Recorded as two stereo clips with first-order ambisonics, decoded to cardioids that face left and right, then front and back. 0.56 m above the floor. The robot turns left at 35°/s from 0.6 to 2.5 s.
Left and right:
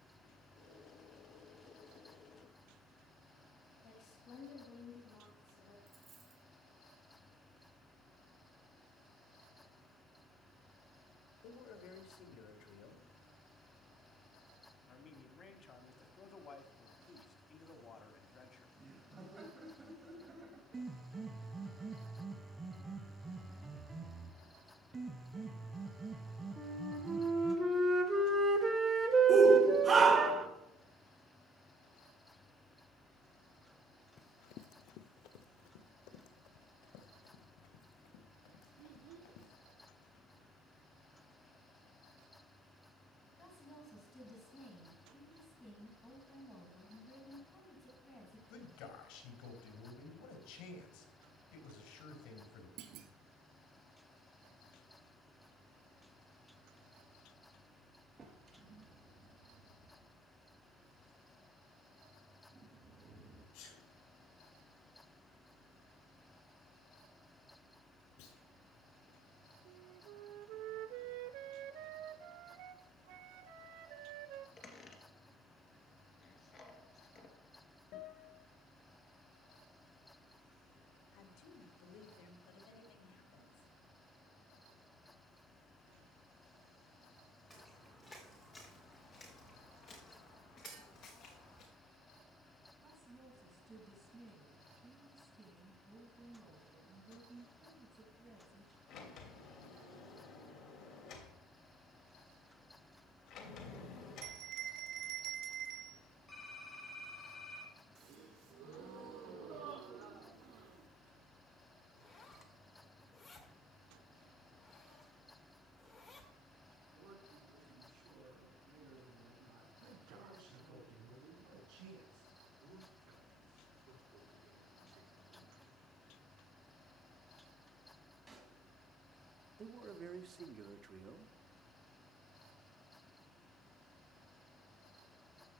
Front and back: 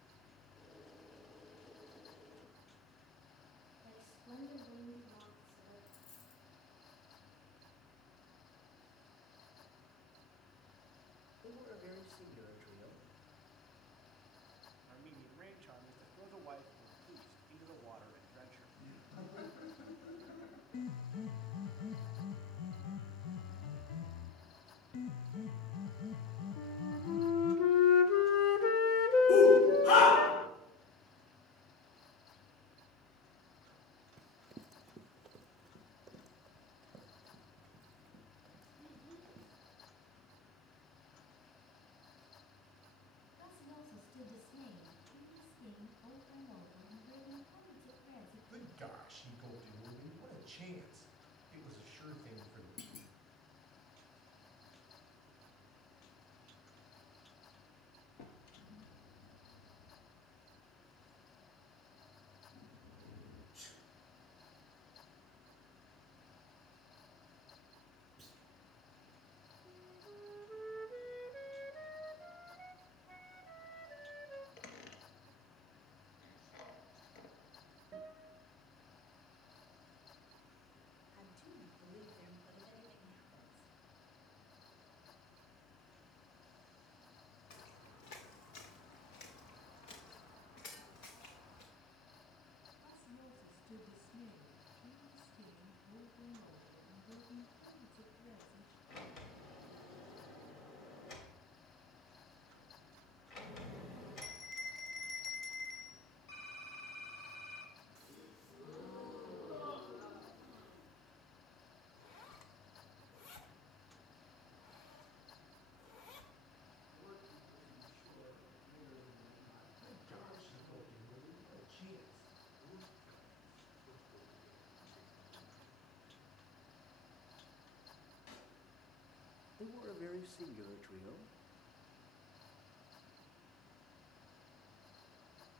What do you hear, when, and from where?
3.8 s a woman speaking: 45° left, 4.5 m
5.9 s a dropped coin: 20° right, 3 m
11.4 s a man speaking: 65° left, 2 m
14.9 s a man speaking: 125° left, 1.5 m
18.8 s laughter: 15° right, 3 m
20.7 s a piano: 15° right, 0.8 m
26.6 s a flute: 10° right, 2 m
29.3 s a shout: 20° right, 1.8 m
34.2 s running footsteps: 130° left, 0.5 m; by 39.5 s 100° left, 4.5 m
38.8 s a child speaking: 85° right, 2.5 m
43.4 s a woman speaking: 20° left, 5 m
48.5 s a man speaking: 95° left, 3.5 m
52.8 s a clunk: 55° right, 1.9 m
58.2 s a drawer: 15° right, 3 m
63.5 s a sneeze: 80° left, 3.5 m
68.2 s a clunk: 105° left, 6.5 m
69.7 s a flute: 85° right, 0.9 m
74.6 s a squeak: 30° left, 2 m
77.9 s a guitar: 105° left, 2 m
81.1 s a woman speaking: 60° left, 1.8 m
82.5 s a woman speaking: 90° left, 4 m
87.5 s footsteps: 5° left, 5 m; by 91.7 s 45° left, 4.5 m
90.7 s a clink: 55° right, 5 m
92.8 s a woman speaking: 5° right, 3.5 m
98.9 s a sliding door: 50° left, 2.5 m
104.2 s a bell: 60° right, 2.5 m
106.3 s typing on a keyboard: 15° left, 2 m
108.0 s a gasp: 50° right, 5 m
112.0 s a zipper: 25° left, 1.8 m
116.9 s a man speaking: 30° right, 7 m
119.8 s a man speaking: 70° right, 5 m
122.6 s a man speaking: 40° right, 7 m
128.3 s a snare drum: 10° right, 2.0 m
129.6 s a man speaking: 50° right, 0.8 m